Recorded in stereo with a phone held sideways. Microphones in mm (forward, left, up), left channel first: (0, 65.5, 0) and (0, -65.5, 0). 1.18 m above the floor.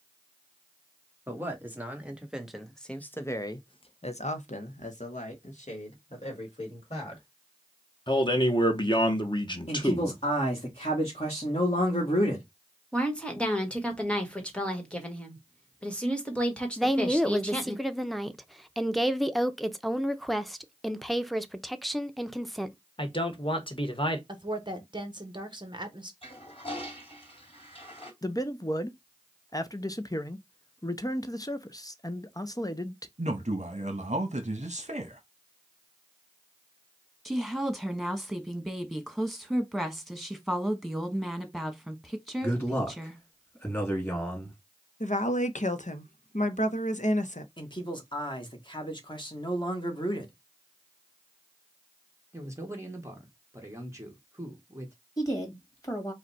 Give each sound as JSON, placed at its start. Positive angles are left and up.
{"t": 1.3, "sound": "a man speaking", "side_deg": -20, "distance_m": 1.5}
{"t": 8.1, "sound": "a man speaking", "side_deg": 40, "distance_m": 1.0}
{"t": 9.7, "sound": "a man speaking", "side_deg": 55, "distance_m": 1.4}
{"t": 12.9, "sound": "a woman speaking", "side_deg": 10, "distance_m": 1.3}
{"t": 16.8, "sound": "a woman speaking", "side_deg": 0, "distance_m": 0.6}
{"t": 23.0, "sound": "a man speaking", "side_deg": 45, "distance_m": 1.0}
{"t": 24.3, "sound": "a woman speaking", "side_deg": -40, "distance_m": 1.0}
{"t": 26.2, "sound": "a toilet flushing", "side_deg": 50, "distance_m": 2.5}
{"t": 28.2, "sound": "a man speaking", "side_deg": 30, "distance_m": 0.5}
{"t": 33.2, "sound": "a man speaking", "side_deg": -70, "distance_m": 1.0}
{"t": 37.2, "sound": "a woman speaking", "side_deg": 0, "distance_m": 1.2}
{"t": 42.4, "sound": "a man speaking", "side_deg": 20, "distance_m": 2.5}
{"t": 45.0, "sound": "a woman speaking", "side_deg": 80, "distance_m": 0.7}
{"t": 47.6, "sound": "a man speaking", "side_deg": 40, "distance_m": 1.2}
{"t": 52.3, "sound": "a man speaking", "side_deg": -25, "distance_m": 1.5}
{"t": 55.2, "sound": "a woman speaking", "side_deg": 25, "distance_m": 2.0}